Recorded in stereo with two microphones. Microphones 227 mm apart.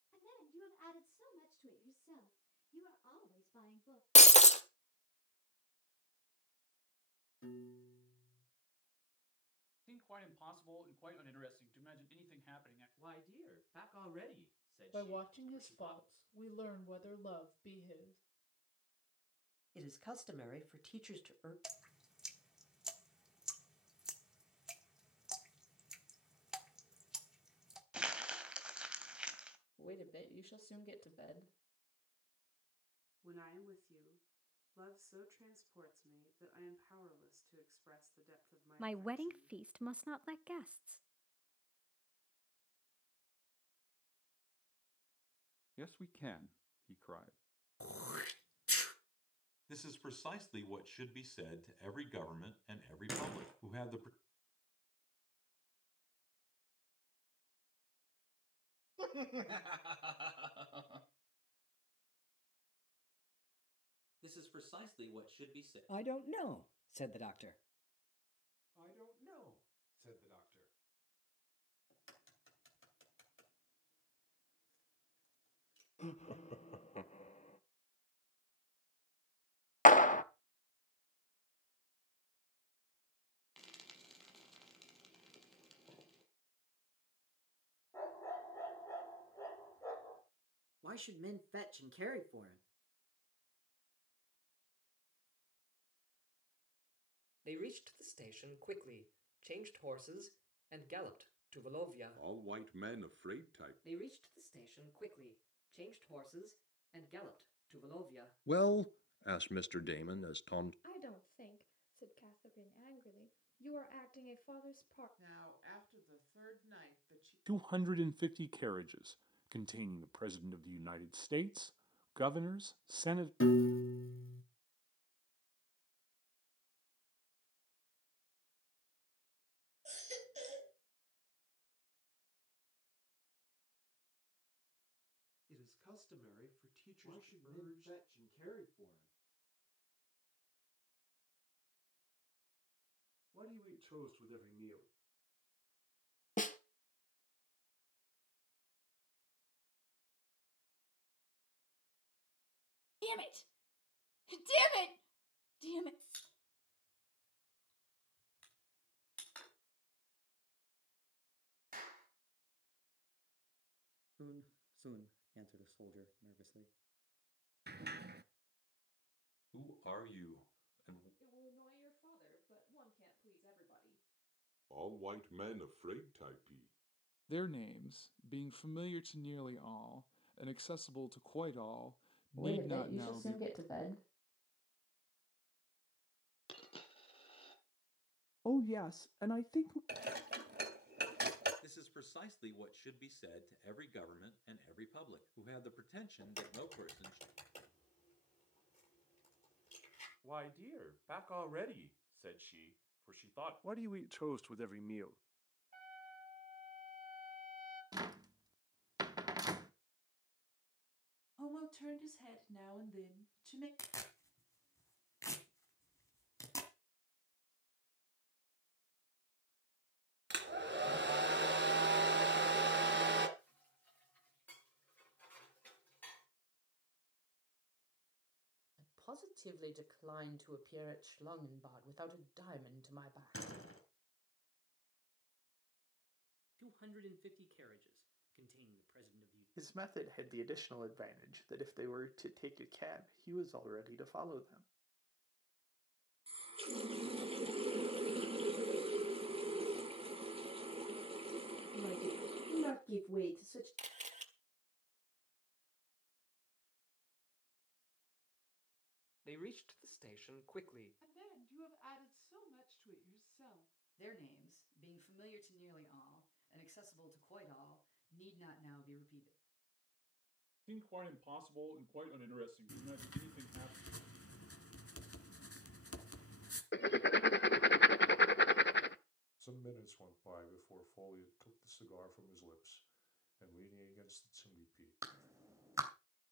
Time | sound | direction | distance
0.1 | a woman speaking | 5° left (ahead or behind) | 8.5 m
4.2 | breaking glass | 30° left (ahead or behind) | 1.0 m
7.4 | a piano | 65° left (ahead or behind) | 1.8 m
9.9 | a man speaking | 5° left (ahead or behind) | 4 m
13.0 | a man speaking | centre (ahead or behind) | 9.5 m
14.9 | a woman speaking | 40° left (ahead or behind) | 3 m
19.8 | a man speaking | centre (ahead or behind) | 3.5 m
21.6 | dripping | centre (ahead or behind) | 1.6 m
27.9 | crumpling | 5° right (ahead or behind) | 2 m
29.8 | a woman speaking | 40° left (ahead or behind) | 3 m
33.2 | a woman speaking | 10° right (ahead or behind) | 8 m
38.8 | a woman speaking | 5° right (ahead or behind) | 0.7 m
45.8 | a man speaking | 5° left (ahead or behind) | 0.9 m
47.8 | throat clearing | 75° left (ahead or behind) | 1.3 m
49.7 | a man speaking | 5° left (ahead or behind) | 2.5 m
53.1 | a door slam | centre (ahead or behind) | 6 m
59.0 | laughter | 20° right (ahead or behind) | 2.5 m
64.2 | a man speaking | 25° right (ahead or behind) | 6.5 m
65.9 | a man speaking | 30° left (ahead or behind) | 0.9 m
68.8 | a man speaking | 10° right (ahead or behind) | 7 m
71.9 | a crack | 60° left (ahead or behind) | 3.5 m
76.0 | laughter | 30° left (ahead or behind) | 0.9 m
79.8 | a clap | 35° left (ahead or behind) | 0.8 m
83.6 | frying | centre (ahead or behind) | 5 m
87.9 | a dog barking | 15° left (ahead or behind) | 5.5 m
90.8 | a man speaking | 60° right (ahead or behind) | 2 m
97.5 | a man speaking | 35° right (ahead or behind) | 2.5 m
102.2 | a man speaking | 55° right (ahead or behind) | 1.5 m
103.8 | a man speaking | centre (ahead or behind) | 8.5 m
108.5 | a man speaking | 50° left (ahead or behind) | 0.7 m
110.8 | a woman speaking | 40° left (ahead or behind) | 2.5 m
115.2 | a woman speaking | 60° right (ahead or behind) | 4 m
117.5 | a man speaking | 20° right (ahead or behind) | 0.6 m
123.4 | a piano | 60° left (ahead or behind) | 1.3 m
129.8 | a baby crying | 30° right (ahead or behind) | 4 m
135.5 | a man speaking | centre (ahead or behind) | 7.5 m
137.0 | a man speaking | 25° left (ahead or behind) | 7.5 m
143.3 | a man speaking | 25° right (ahead or behind) | 7.5 m
146.4 | a snare drum | 35° left (ahead or behind) | 1.2 m
153.0 | a shout | 25° left (ahead or behind) | 1.9 m
156.0 | a pop | 5° left (ahead or behind) | 6 m
161.7 | a clap | 40° right (ahead or behind) | 5 m
164.2 | a man speaking | 60° right (ahead or behind) | 1.0 m
167.7 | a sliding door | 45° right (ahead or behind) | 0.9 m
169.5 | a man speaking | 60° left (ahead or behind) | 4 m
171.2 | a woman speaking | 40° left (ahead or behind) | 6 m
174.7 | a man speaking | 30° right (ahead or behind) | 2.5 m
177.3 | a man speaking | 25° left (ahead or behind) | 0.6 m
182.4 | a woman speaking | 15° left (ahead or behind) | 3 m
186.5 | a dropped coin | 25° left (ahead or behind) | 3 m
188.4 | a woman speaking | 15° left (ahead or behind) | 0.7 m
189.9 | dishes clattering | 50° right (ahead or behind) | 3 m
191.6 | a man speaking | 50° left (ahead or behind) | 2 m
196.2 | a crack | 30° left (ahead or behind) | 9 m
200.2 | a man speaking | 10° right (ahead or behind) | 2.5 m
203.6 | a man speaking | centre (ahead or behind) | 0.5 m
205.7 | a trumpet | 40° right (ahead or behind) | 2 m
207.9 | a cupboard door | 15° right (ahead or behind) | 1.0 m
211.4 | a woman speaking | 5° left (ahead or behind) | 6 m
213.8 | tearing paper | 15° left (ahead or behind) | 2.5 m
220.3 | a hair dryer | 50° right (ahead or behind) | 2 m
223.4 | dishes clattering | 5° left (ahead or behind) | 9.5 m
228.8 | a woman speaking | 15° right (ahead or behind) | 2.5 m
233.3 | a door slam | 70° left (ahead or behind) | 4.5 m
236.6 | a man speaking | 60° right (ahead or behind) | 2 m
239.6 | a man speaking | 15° right (ahead or behind) | 1.6 m
246.3 | a running tap | 25° right (ahead or behind) | 1.4 m
251.7 | a woman speaking | 10° left (ahead or behind) | 7 m
253.8 | a camera shutter | 30° right (ahead or behind) | 1.7 m
259.2 | a man speaking | 5° left (ahead or behind) | 2.0 m
261.0 | a woman speaking | 5° left (ahead or behind) | 7 m
264.0 | a man speaking | 30° left (ahead or behind) | 5.5 m
270.7 | a man speaking | 35° right (ahead or behind) | 2 m
272.7 | writing | 80° left | 1.7 m
276.7 | writing | 50° left (ahead or behind) | 0.7 m
279.4 | a man speaking | 15° left (ahead or behind) | 3.5 m
285.0 | a clap | 15° right (ahead or behind) | 3 m